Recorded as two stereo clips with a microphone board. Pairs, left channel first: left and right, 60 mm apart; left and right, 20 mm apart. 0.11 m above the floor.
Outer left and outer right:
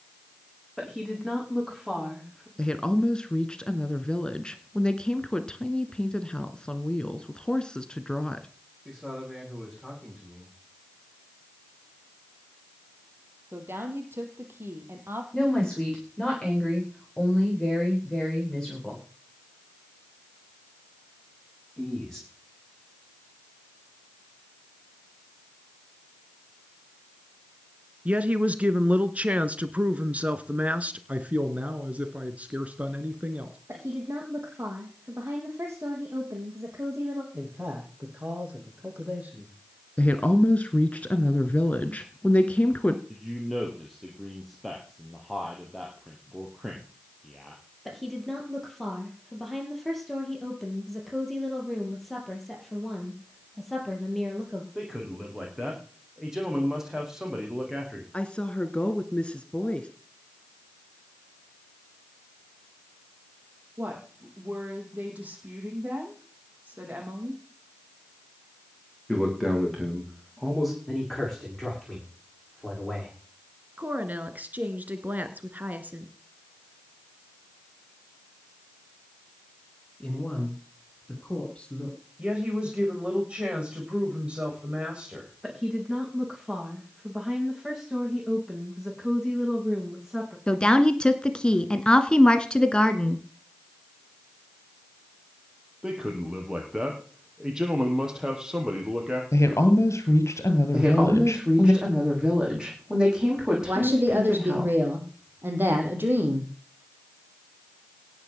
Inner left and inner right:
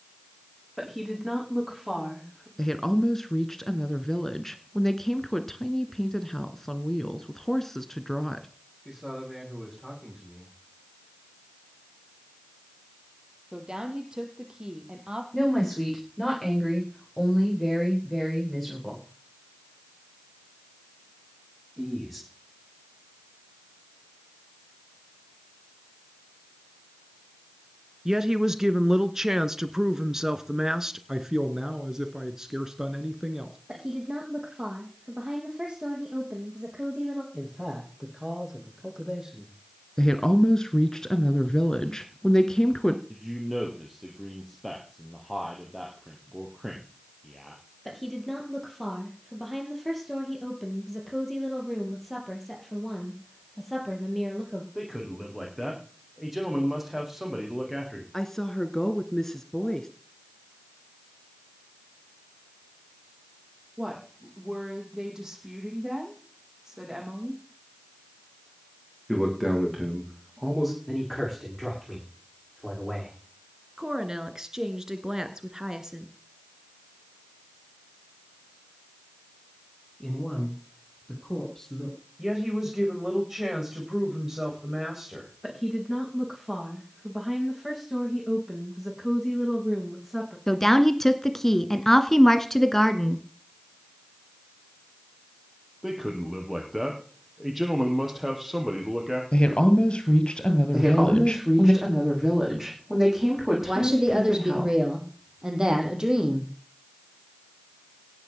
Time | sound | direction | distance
0.8 | a woman speaking | 5° left (ahead or behind) | 9.5 m
2.6 | a woman speaking | 15° left (ahead or behind) | 1.2 m
8.8 | a man speaking | centre (ahead or behind) | 9.5 m
13.5 | a woman speaking | 40° right (ahead or behind) | 3 m
15.3 | a woman speaking | 10° left (ahead or behind) | 9 m
21.8 | a man speaking | 5° left (ahead or behind) | 9.5 m
28.1 | a woman speaking | 25° right (ahead or behind) | 1.1 m
31.1 | a man speaking | 25° right (ahead or behind) | 1.4 m
33.7 | a woman speaking | 40° right (ahead or behind) | 3.5 m
37.3 | a man speaking | 25° right (ahead or behind) | 6.5 m
40.0 | a woman speaking | 25° left (ahead or behind) | 1.2 m
43.1 | a man speaking | centre (ahead or behind) | 3 m
47.9 | a woman speaking | 5° left (ahead or behind) | 3.5 m
54.8 | a man speaking | 10° right (ahead or behind) | 5.5 m
58.1 | a woman speaking | 20° left (ahead or behind) | 1.2 m
63.8 | a woman speaking | 25° right (ahead or behind) | 6 m
69.1 | a man speaking | centre (ahead or behind) | 6.5 m
70.9 | a man speaking | 5° left (ahead or behind) | 10 m
73.8 | a woman speaking | 30° right (ahead or behind) | 1.6 m
80.0 | a man speaking | 20° left (ahead or behind) | 4.5 m
82.2 | a woman speaking | 15° right (ahead or behind) | 8.5 m
85.4 | a woman speaking | 5° right (ahead or behind) | 9.5 m
90.5 | a woman speaking | 15° left (ahead or behind) | 1.3 m
95.8 | a man speaking | 10° right (ahead or behind) | 4 m
99.3 | a woman speaking | 55° left (ahead or behind) | 2.5 m
100.7 | a woman speaking | 15° right (ahead or behind) | 7.5 m
103.7 | a woman speaking | 35° right (ahead or behind) | 4 m